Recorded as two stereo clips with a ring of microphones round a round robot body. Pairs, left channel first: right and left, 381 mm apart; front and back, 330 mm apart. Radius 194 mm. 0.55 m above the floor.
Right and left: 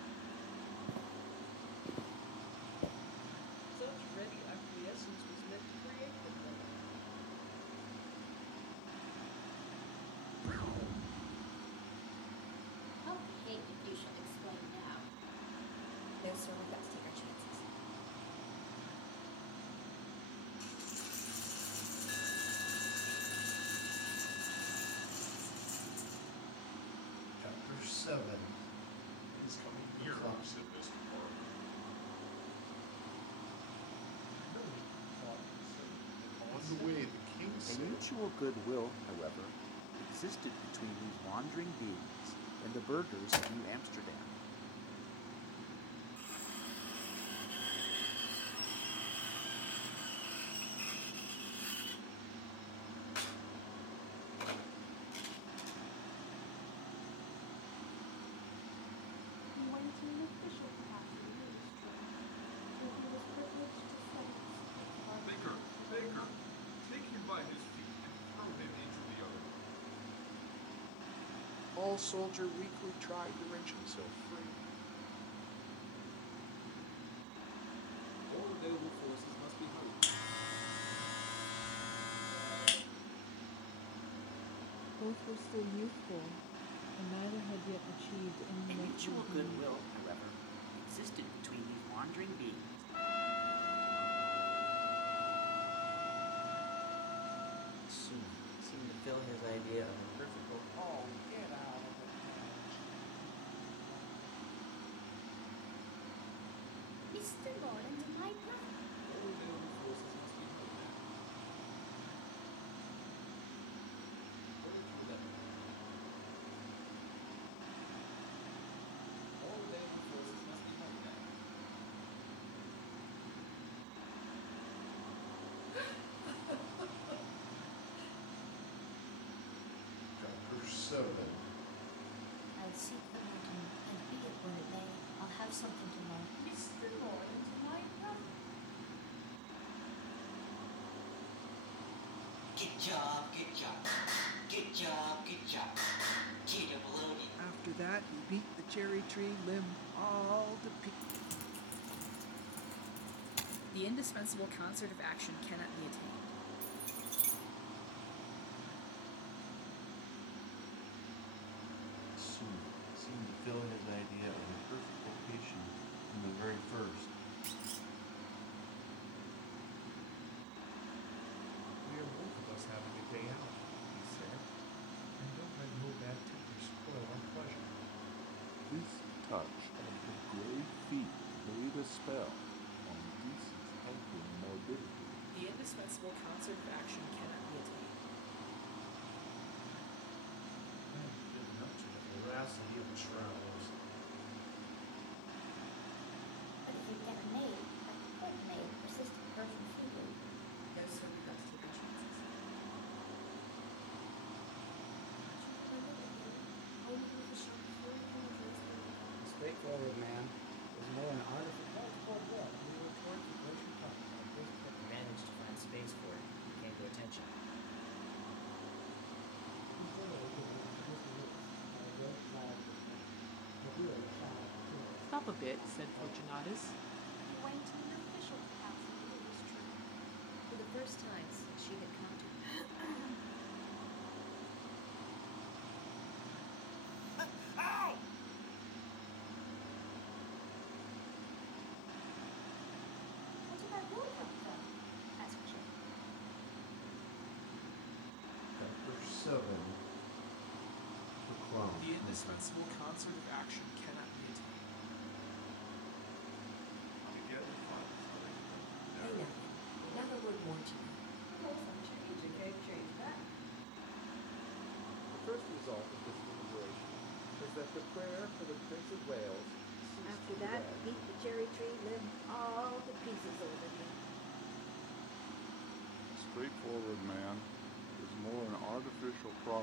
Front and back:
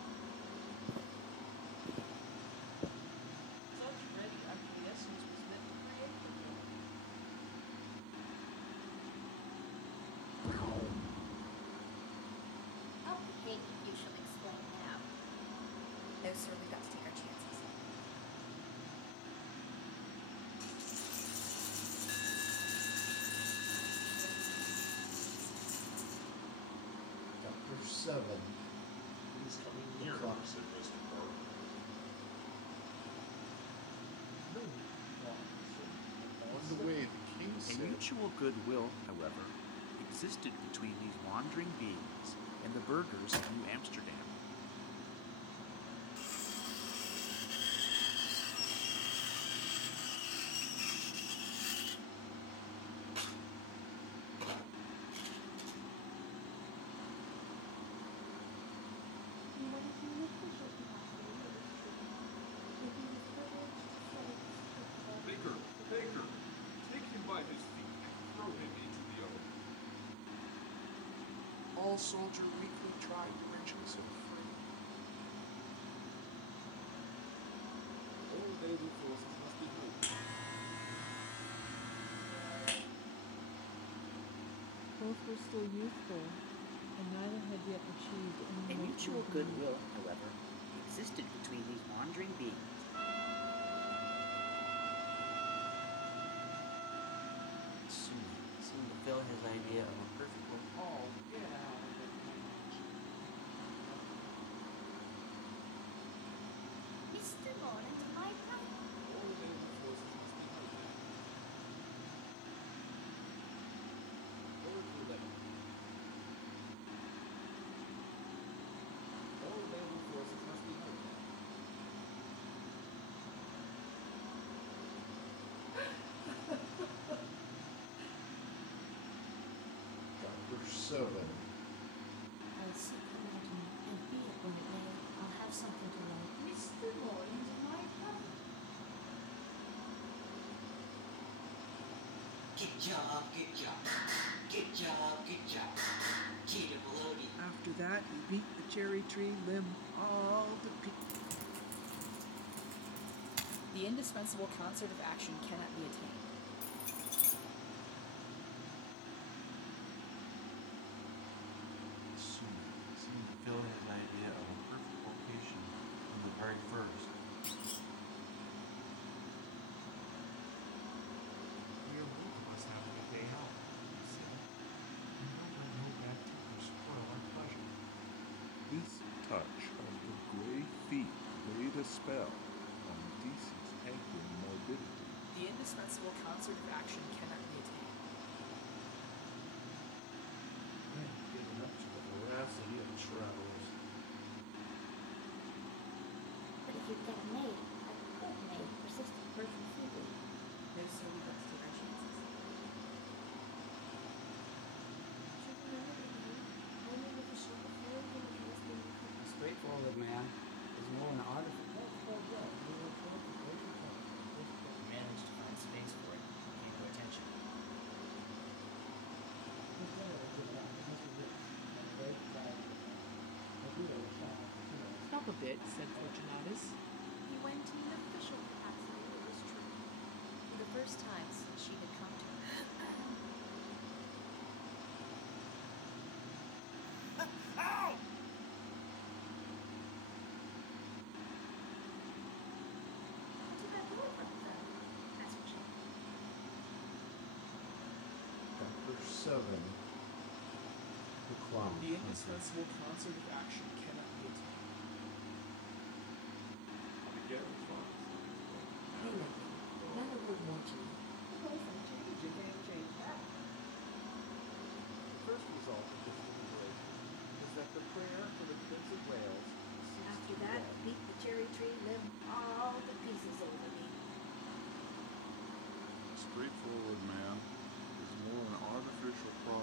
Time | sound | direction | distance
0.9 | footsteps | 130° left | 1.0 m
3.8 | a woman speaking | 155° right | 2 m
10.4 | an explosion | 65° left | 1.2 m
13.1 | a woman speaking | 15° right | 5.5 m
16.2 | a woman speaking | 15° right | 4 m
20.6 | a dropped coin | 35° right | 3 m
27.4 | a man speaking | 100° right | 7.5 m
29.3 | a man speaking | 80° right | 8 m
34.5 | a man speaking | 80° right | 3 m
36.2 | a man speaking | 135° left | 2.5 m
37.7 | a man speaking | 10° right | 0.9 m
43.3 | a gunshot | 120° right | 1.4 m
46.2 | cutlery clinking | 5° right | 1.2 m
53.1 | a crack | 105° right | 7.5 m
59.5 | a woman speaking | 120° right | 1.3 m
65.3 | a man speaking | 45° right | 8 m
71.8 | a man speaking | straight behind | 1.6 m
78.3 | a man speaking | 130° right | 1.5 m
80.0 | a buzzer | 85° right | 1.5 m
85.0 | a woman speaking | 45° right | 0.7 m
88.7 | a man speaking | 125° left | 2 m
92.9 | a trumpet | 120° right | 3 m
97.9 | a man speaking | 25° right | 2.5 m
100.8 | a woman speaking | 80° right | 3.5 m
107.1 | a woman speaking | 160° left | 3.5 m
109.1 | a man speaking | 140° right | 4 m
114.6 | a man speaking | 125° right | 8 m
119.4 | a man speaking | 95° right | 5.5 m
125.7 | a giggle | 80° right | 6.5 m
130.2 | a man speaking | 80° right | 8 m
132.6 | a woman speaking | 130° right | 3.5 m
136.4 | a woman speaking | 75° right | 4.5 m
142.6 | singing | 120° right | 7 m
147.4 | a woman speaking | 140° left | 0.9 m
151.0 | typing on a keyboard | 165° right | 3.5 m
153.7 | a man speaking | 60° right | 1.0 m
156.6 | keys jangling | 15° left | 4 m
162.2 | a man speaking | 160° right | 4 m
167.4 | a clunk | 75° left | 1.7 m
171.8 | a man speaking | 155° left | 3.5 m
178.7 | a man speaking | 25° left | 0.7 m
185.3 | a man speaking | 20° left | 2.5 m
190.9 | a man speaking | 85° right | 6.5 m
196.7 | a woman speaking | 75° right | 5 m
200.7 | a woman speaking | 110° right | 7 m
205.4 | a woman speaking | 70° right | 6 m
209.2 | a man speaking | 25° left | 1.8 m
211.7 | a man speaking | 115° right | 3 m
214.8 | a man speaking | 155° right | 3 m
219.7 | a man speaking | 125° right | 4.5 m
225.1 | a woman speaking | 175° right | 0.6 m
227.3 | a woman speaking | 50° left | 2.5 m
230.5 | a woman speaking | 25° right | 2 m
232.4 | throat clearing | 175° right | 2.5 m
236.8 | laughter | 45° right | 2.5 m
243.5 | a woman speaking | 130° left | 2.5 m
248.6 | a man speaking | 40° right | 2.5 m
251.8 | a man speaking | 110° right | 2.5 m
257.0 | a man speaking | 110° right | 8 m
259.0 | a woman speaking | 105° right | 4 m
261.3 | a woman speaking | 95° right | 6 m
265.1 | a man speaking | straight ahead | 1.7 m
270.1 | a woman speaking | 5° left | 2 m
276.1 | a man speaking | 175° left | 0.8 m